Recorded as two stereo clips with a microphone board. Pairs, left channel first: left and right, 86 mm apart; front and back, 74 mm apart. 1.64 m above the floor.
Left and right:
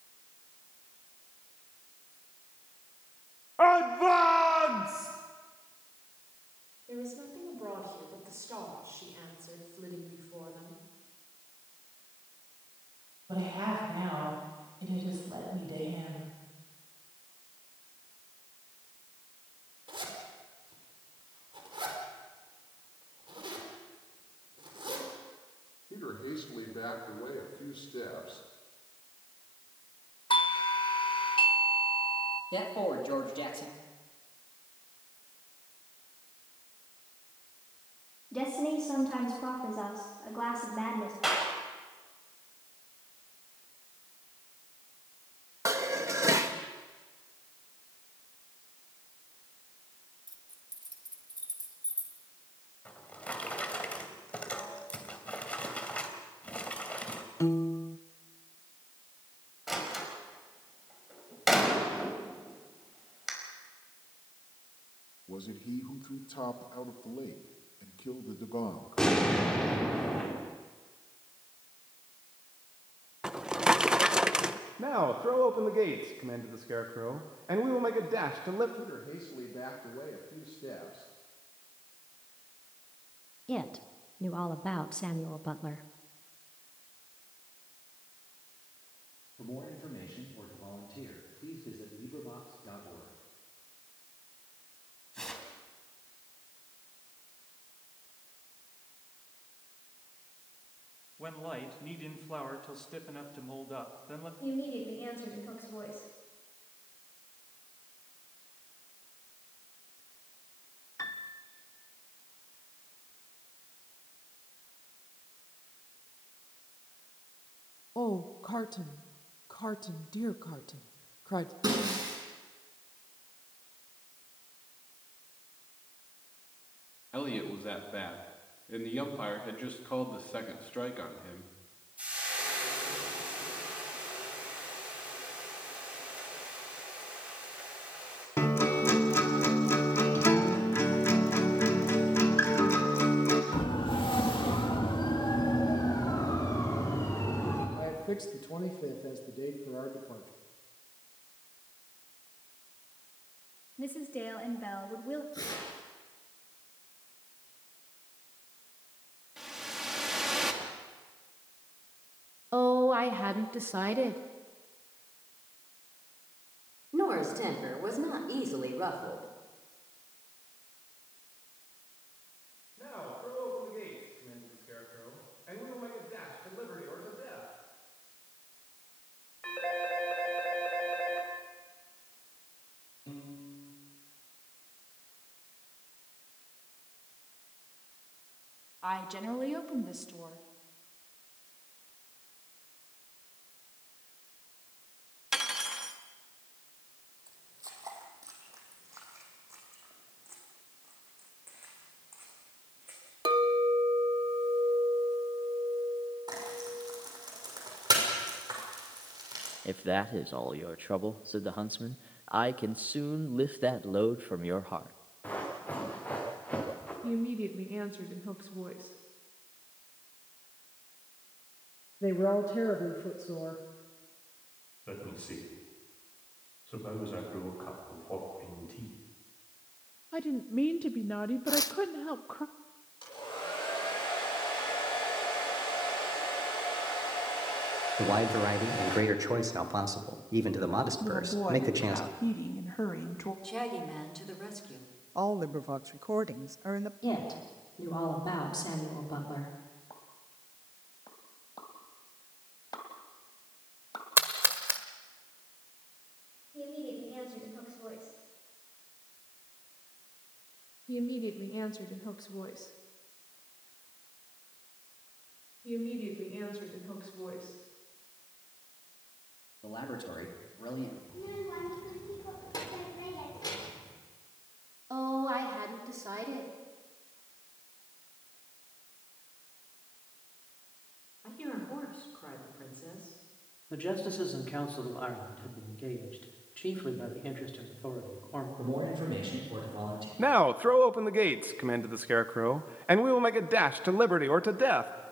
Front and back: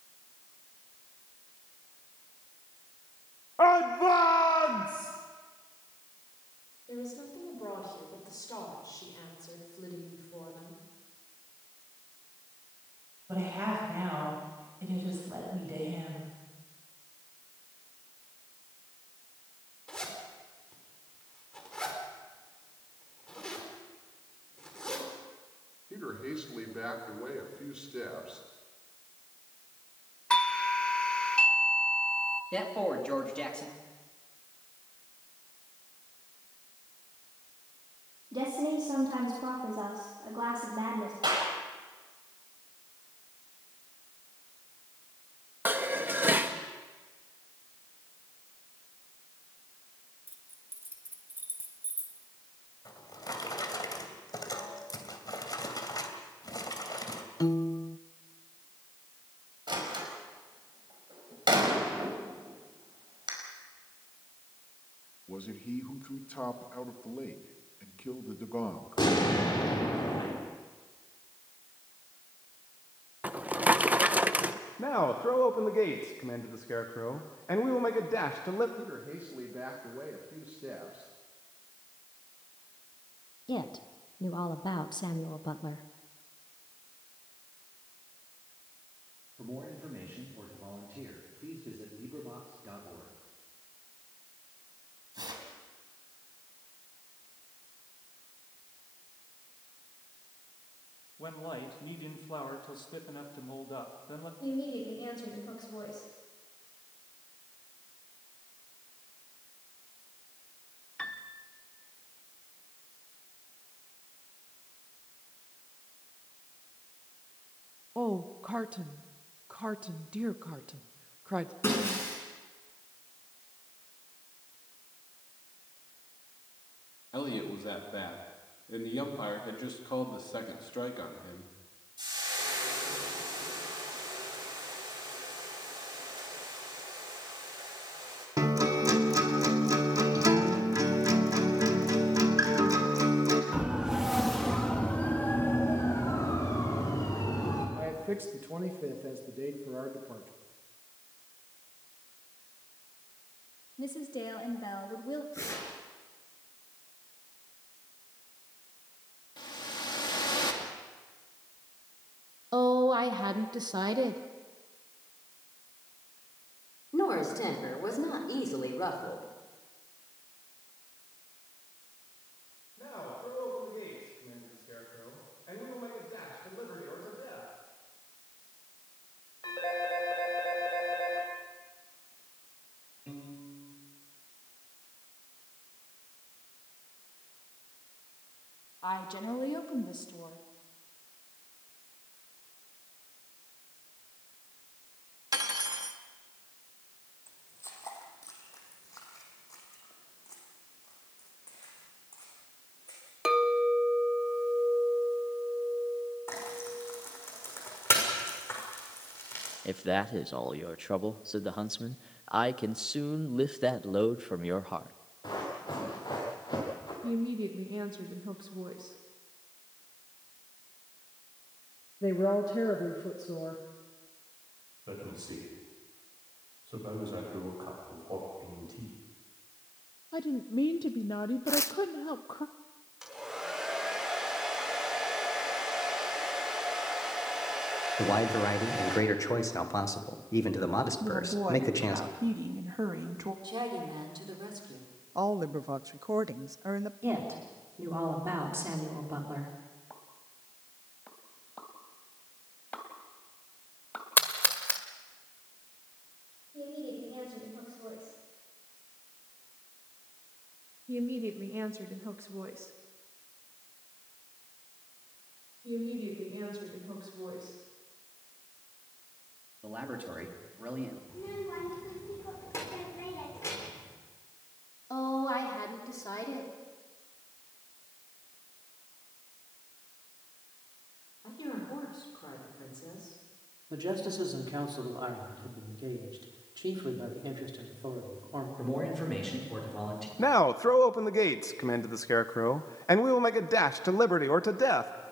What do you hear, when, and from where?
3.6 s a shout: 20° left, 1.0 m; by 5.1 s 10° right, 1.7 m
6.9 s a woman speaking: 35° right, 6.5 m
13.3 s a woman speaking: 125° right, 7.5 m
19.9 s a zipper: 80° right, 5 m
25.9 s a man speaking: 100° left, 4.5 m
30.3 s a doorbell: 75° left, 1.1 m
32.5 s a man speaking: 80° left, 3 m
38.3 s a woman speaking: 170° left, 3.5 m
41.2 s a clap: straight behind, 9 m
45.6 s dishes clattering: 125° right, 1.1 m
50.3 s keys jangling: 120° right, 2.5 m
52.9 s a drawer: 15° left, 2.5 m
57.4 s a piano: 35° left, 0.5 m
59.7 s a door slam: straight behind, 5 m
65.3 s a man speaking: 70° left, 1.7 m
69.0 s an explosion: 5° left, 5 m
73.2 s a drawer: 155° right, 0.7 m
74.8 s a man speaking: 50° right, 1.2 m
78.8 s a man speaking: 115° left, 2.5 m
83.5 s a woman speaking: 10° left, 0.9 m
89.4 s a man speaking: 125° left, 3.5 m
95.1 s tearing paper: 170° left, 3.5 m
101.2 s a man speaking: 5° left, 3 m
104.4 s a woman speaking: 25° left, 8.5 m
111.0 s a piano: 70° left, 1.5 m
118.0 s a woman speaking: 110° left, 1.0 m
121.6 s breaking glass: 55° right, 7 m
127.1 s a man speaking: 15° left, 3 m
132.0 s frying: 165° right, 9.5 m
138.4 s a guitar: 145° left, 2 m
143.5 s a siren: 110° left, 2.5 m; by 147.7 s 35° left, 4.5 m
147.8 s a man speaking: 120° left, 2.5 m
153.8 s a woman speaking: 20° left, 3 m
155.3 s tearing paper: 50° left, 5.5 m
159.4 s a whoosh: 5° right, 2.5 m
162.5 s a woman speaking: 155° right, 1.3 m
166.9 s a woman speaking: 40° right, 4 m
172.8 s a man speaking: 25° left, 5.5 m
179.4 s a phone ringing: 15° left, 7 m
183.1 s a piano: 115° left, 7.5 m
188.8 s a woman speaking: 5° right, 2 m
195.3 s cutlery clinking: 175° right, 1.5 m
197.3 s footsteps: 50° right, 3.5 m; by 203.2 s 30° right, 8.5 m
203.2 s a clink: 100° right, 1.9 m
206.3 s frying: 55° right, 6.5 m
209.7 s a man speaking: 110° right, 0.5 m
215.2 s running footsteps: 20° left, 7.5 m; by 216.9 s 15° left, 7 m
217.0 s a woman speaking: 160° right, 2.0 m
222.0 s a woman speaking: 35° left, 2 m
224.9 s a man speaking: 165° left, 8.5 m
230.1 s a woman speaking: 10° left, 0.6 m
231.5 s tearing paper: 50° left, 0.5 m
233.0 s a hair dryer: 100° left, 7 m
238.0 s a man speaking: 45° right, 1.6 m
241.0 s a woman speaking: 140° left, 1.8 m
243.4 s a woman speaking: 175° left, 4.5 m
245.2 s a woman speaking: 140° right, 0.6 m
247.0 s a woman speaking: 125° left, 4.5 m
249.9 s a pop: 65° left, 2.5 m
254.2 s a splash: 45° right, 1.7 m
256.5 s a woman speaking: 175° right, 7 m
260.9 s a woman speaking: 125° left, 2 m
265.6 s a woman speaking: 165° left, 8.5 m
269.6 s a man speaking: 115° left, 3.5 m
271.1 s a child speaking: 50° left, 4.5 m
274.9 s a woman speaking: 40° right, 3.5 m
281.2 s a woman speaking: 15° left, 6.5 m
283.7 s a man speaking: 160° left, 4 m
288.6 s a man speaking: 85° right, 5.5 m
290.2 s a man speaking: 25° right, 0.8 m